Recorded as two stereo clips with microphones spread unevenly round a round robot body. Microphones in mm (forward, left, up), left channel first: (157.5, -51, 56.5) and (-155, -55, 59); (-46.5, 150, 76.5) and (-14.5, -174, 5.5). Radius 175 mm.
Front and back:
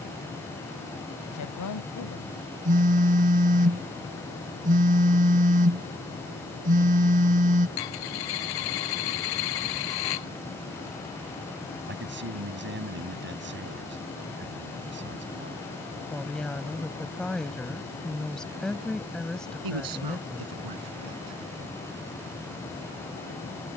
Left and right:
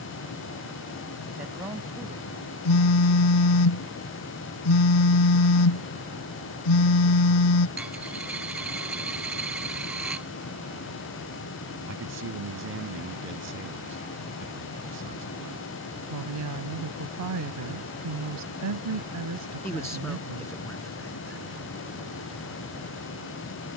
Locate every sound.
1.3 s a man speaking: 5° right
2.6 s a phone buzzing: 115° left
7.8 s a dropped coin: straight ahead
11.9 s a man speaking: 130° right
16.1 s a woman speaking: 85° right
19.6 s a man speaking: straight behind